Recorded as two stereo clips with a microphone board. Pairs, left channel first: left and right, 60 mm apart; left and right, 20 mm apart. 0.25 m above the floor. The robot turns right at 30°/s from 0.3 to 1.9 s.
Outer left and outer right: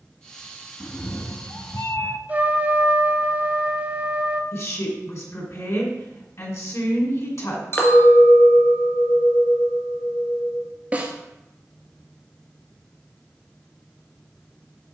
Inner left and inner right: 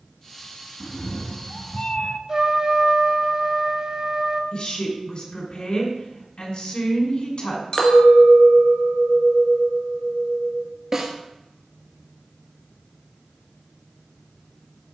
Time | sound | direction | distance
0.8 | a cat meowing | 20° left | 0.6 m
2.3 | a trumpet | 30° right (ahead or behind) | 1.0 m
4.5 | a woman speaking | 55° left (ahead or behind) | 2 m
7.7 | a clink | 45° left (ahead or behind) | 1.7 m
10.9 | a snare drum | 25° right (ahead or behind) | 1.4 m